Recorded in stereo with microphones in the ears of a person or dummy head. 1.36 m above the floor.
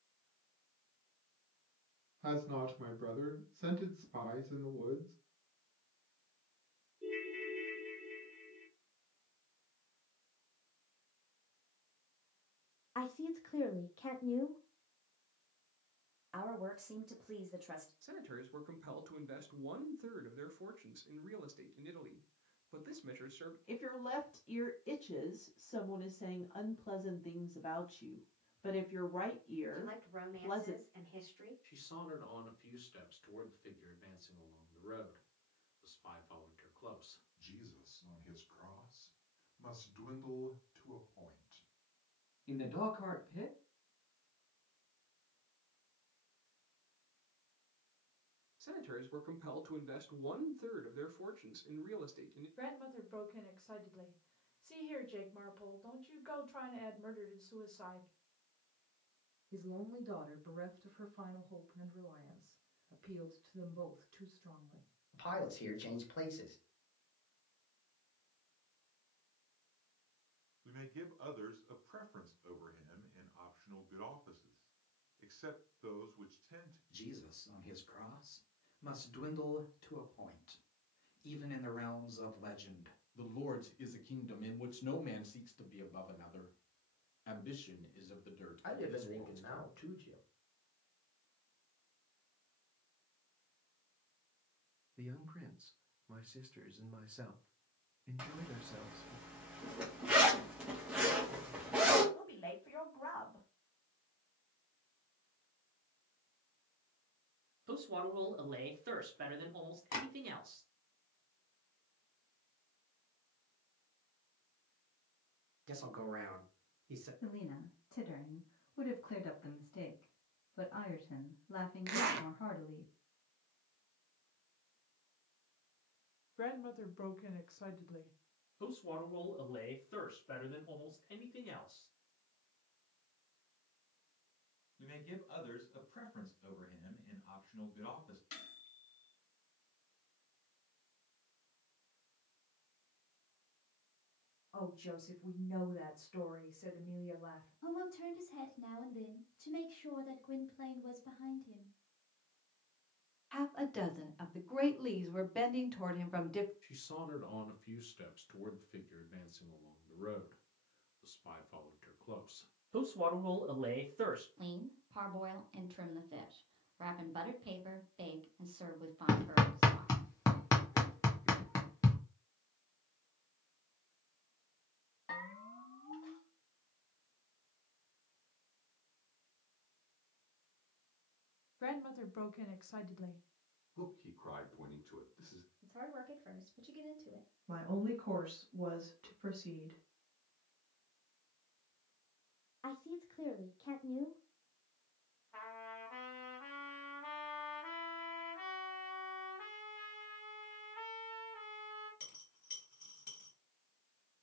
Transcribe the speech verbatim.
Has not my brother scented spies in the woods? I see it clearly, can't you? Our work seemed to please the trust. Senators were compelled to invest one-third of their fortunes in real estate in Italy, but this measure served... If your left ear itches, someone is saying unpleasant things about you. But if your right ear... She liked romances pleasant... and history. She sauntered on a few steps toward the figure advancing along the road. The spy followed her close. Jesus on his cross must dwindle to a point. In the Dockheart pit? Senators were compelled to invest one-third of their fortunes in real estate in... Grandmother broke in excitedly. See here, Jake Marple, don't you go trying to add murder to suicide. His lonely daughter, bereft of her final hope and reliance, appealed to them both too strongly. The pilots here changed places. We may give others a preference over him in optional good offices, except those which tend to... Jesus on his cross must dwindle to a point, even in the realms of legend. The Lord's is a kingdom in which no man seeks to be above another. Ambition is of the dirt. I live in Lincoln now, too, Jim. The young prince, my sisters and myself, enjoyed ourselves. You'll be late for your grub. This water will allay thirst better than almost anything else. Guess I'll go around. He said. Selina, tittering, would have cleared up the mistake, but Ireton, laughing yet more heartily. Grandmother broke in excitedly. This water will allay thirst better than almost anything else. We may give others a preference over him in optional good office. Oh, Joseph, we know that story, said Amelia, laughing. Homo turned his head now and then to make sure that Gwynplaine was behind him. Half a dozen of the great leaves were bending toward him from different... She sauntered on a few steps toward the figure advancing along the road. The spy followed her close. This water will allay thirst. Clean, parboil, and trim the fish. Wrap in buttered paper, bake, and serve with fine herbal sauce. Grandmother broke in excitedly. Look, he cried, pointing to it. This is... It's hard work at first, but you get into it. My only course was to proceed. I see it clearly, can't you?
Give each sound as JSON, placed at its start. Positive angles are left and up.
{"t": 2.2, "sound": "a woman speaking", "side_deg": -50, "distance_m": 1.4}
{"t": 7.0, "sound": "a ringtone", "side_deg": -5, "distance_m": 0.5}
{"t": 12.9, "sound": "a woman speaking", "side_deg": 20, "distance_m": 0.5}
{"t": 16.3, "sound": "a woman speaking", "side_deg": -5, "distance_m": 0.6}
{"t": 18.0, "sound": "a man speaking", "side_deg": -55, "distance_m": 0.6}
{"t": 23.7, "sound": "a woman speaking", "side_deg": 30, "distance_m": 1.0}
{"t": 29.7, "sound": "a woman speaking", "side_deg": -45, "distance_m": 1.1}
{"t": 31.6, "sound": "a man speaking", "side_deg": 45, "distance_m": 1.3}
{"t": 37.4, "sound": "a man speaking", "side_deg": 75, "distance_m": 1.4}
{"t": 42.5, "sound": "a man speaking", "side_deg": 35, "distance_m": 1.7}
{"t": 48.6, "sound": "a man speaking", "side_deg": -85, "distance_m": 0.8}
{"t": 52.6, "sound": "a woman speaking", "side_deg": 0, "distance_m": 0.9}
{"t": 59.5, "sound": "a woman speaking", "side_deg": -50, "distance_m": 1.3}
{"t": 65.1, "sound": "a man speaking", "side_deg": 55, "distance_m": 1.3}
{"t": 70.7, "sound": "a man speaking", "side_deg": -65, "distance_m": 0.7}
{"t": 76.9, "sound": "a man speaking", "side_deg": 45, "distance_m": 1.4}
{"t": 83.2, "sound": "a man speaking", "side_deg": 40, "distance_m": 1.0}
{"t": 88.6, "sound": "a man speaking", "side_deg": 60, "distance_m": 1.4}
{"t": 95.0, "sound": "a man speaking", "side_deg": -5, "distance_m": 0.5}
{"t": 98.2, "sound": "a zipper", "side_deg": -5, "distance_m": 0.7}
{"t": 102.1, "sound": "a woman speaking", "side_deg": 10, "distance_m": 1.1}
{"t": 107.7, "sound": "a man speaking", "side_deg": -45, "distance_m": 1.0}
{"t": 109.9, "sound": "tapping", "side_deg": 65, "distance_m": 1.6}
{"t": 115.7, "sound": "a man speaking", "side_deg": -65, "distance_m": 0.8}
{"t": 117.2, "sound": "a woman speaking", "side_deg": 70, "distance_m": 1.3}
{"t": 121.9, "sound": "a zipper", "side_deg": -50, "distance_m": 0.5}
{"t": 126.4, "sound": "a woman speaking", "side_deg": 50, "distance_m": 0.5}
{"t": 128.6, "sound": "a man speaking", "side_deg": 50, "distance_m": 1.1}
{"t": 134.8, "sound": "a man speaking", "side_deg": 40, "distance_m": 1.7}
{"t": 138.3, "sound": "a microwave", "side_deg": 40, "distance_m": 1.6}
{"t": 144.5, "sound": "a woman speaking", "side_deg": 45, "distance_m": 1.1}
{"t": 147.6, "sound": "a woman speaking", "side_deg": 65, "distance_m": 0.9}
{"t": 153.3, "sound": "a woman speaking", "side_deg": 5, "distance_m": 0.8}
{"t": 156.6, "sound": "a man speaking", "side_deg": 45, "distance_m": 0.7}
{"t": 162.7, "sound": "a man speaking", "side_deg": -35, "distance_m": 0.6}
{"t": 164.4, "sound": "a woman speaking", "side_deg": -25, "distance_m": 0.7}
{"t": 169.1, "sound": "hammering", "side_deg": 15, "distance_m": 0.6}
{"t": 175.1, "sound": "a bell", "side_deg": 45, "distance_m": 1.7}
{"t": 181.6, "sound": "a woman speaking", "side_deg": 85, "distance_m": 0.5}
{"t": 183.8, "sound": "a man speaking", "side_deg": 80, "distance_m": 1.1}
{"t": 185.6, "sound": "a woman speaking", "side_deg": -25, "distance_m": 1.2}
{"t": 187.5, "sound": "a woman speaking", "side_deg": -35, "distance_m": 1.4}
{"t": 192.6, "sound": "a woman speaking", "side_deg": 15, "distance_m": 0.5}
{"t": 195.3, "sound": "a trumpet", "side_deg": 10, "distance_m": 1.3}
{"t": 202.0, "sound": "a dropped coin", "side_deg": 45, "distance_m": 1.7}